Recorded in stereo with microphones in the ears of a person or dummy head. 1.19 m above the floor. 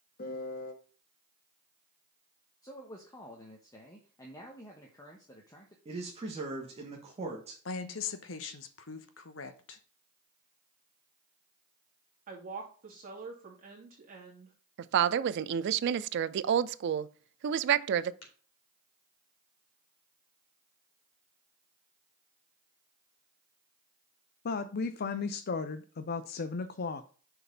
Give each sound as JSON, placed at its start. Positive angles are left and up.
{"t": 0.2, "sound": "a piano", "side_deg": 40, "distance_m": 1.1}
{"t": 2.6, "sound": "a man speaking", "side_deg": 25, "distance_m": 1.1}
{"t": 5.8, "sound": "a man speaking", "side_deg": -25, "distance_m": 1.6}
{"t": 7.7, "sound": "a woman speaking", "side_deg": 70, "distance_m": 1.0}
{"t": 12.3, "sound": "a woman speaking", "side_deg": -35, "distance_m": 3.0}
{"t": 14.8, "sound": "a woman speaking", "side_deg": -75, "distance_m": 0.6}
{"t": 18.2, "sound": "tapping", "side_deg": 90, "distance_m": 2.5}
{"t": 24.4, "sound": "a woman speaking", "side_deg": 60, "distance_m": 0.5}